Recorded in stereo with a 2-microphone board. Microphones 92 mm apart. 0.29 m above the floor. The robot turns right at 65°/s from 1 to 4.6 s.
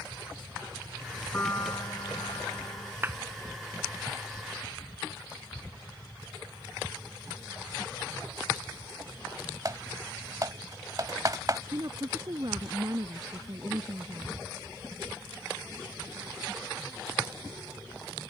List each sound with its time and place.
1.3 s a piano: 20° left; by 2.9 s 125° left
3.0 s a clap: 25° right (ahead or behind); by 3.2 s 20° right (ahead or behind)
9.7 s typing on a keyboard: 40° right (ahead or behind)
11.7 s a woman speaking: 45° right (ahead or behind)